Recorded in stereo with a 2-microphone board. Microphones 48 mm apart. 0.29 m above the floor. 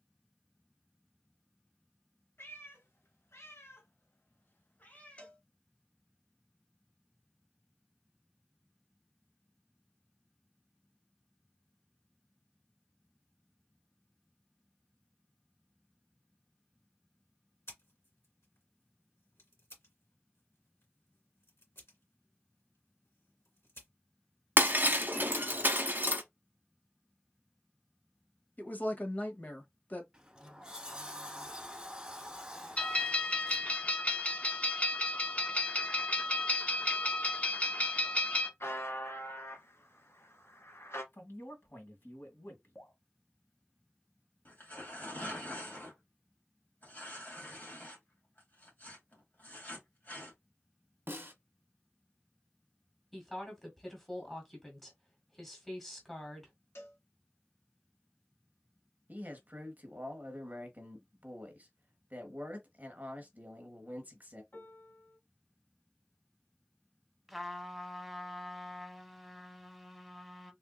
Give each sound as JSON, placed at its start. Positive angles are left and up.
{"t": 2.4, "sound": "a cat meowing", "side_deg": 65, "distance_m": 1.5}
{"t": 5.2, "sound": "a cowbell", "side_deg": 30, "distance_m": 0.8}
{"t": 17.7, "sound": "scissors", "side_deg": 65, "distance_m": 2.5}
{"t": 24.6, "sound": "breaking glass", "side_deg": -45, "distance_m": 0.7}
{"t": 28.6, "sound": "a woman speaking", "side_deg": 40, "distance_m": 1.1}
{"t": 30.1, "sound": "a sliding door", "side_deg": -20, "distance_m": 0.7}
{"t": 32.8, "sound": "a bell", "side_deg": 30, "distance_m": 0.9}
{"t": 38.6, "sound": "a buzzer", "side_deg": 80, "distance_m": 1.3}
{"t": 41.1, "sound": "a man speaking", "side_deg": 55, "distance_m": 2.5}
{"t": 42.8, "sound": "dripping", "side_deg": 45, "distance_m": 1.0}
{"t": 44.5, "sound": "tearing paper", "side_deg": 45, "distance_m": 2.0}
{"t": 51.1, "sound": "a snare drum", "side_deg": -60, "distance_m": 0.9}
{"t": 53.1, "sound": "a woman speaking", "side_deg": 5, "distance_m": 1.6}
{"t": 56.8, "sound": "a cowbell", "side_deg": 75, "distance_m": 2.0}
{"t": 59.1, "sound": "a man speaking", "side_deg": -40, "distance_m": 1.2}
{"t": 64.5, "sound": "a piano", "side_deg": 45, "distance_m": 2.5}
{"t": 67.3, "sound": "a trumpet", "side_deg": 0, "distance_m": 0.6}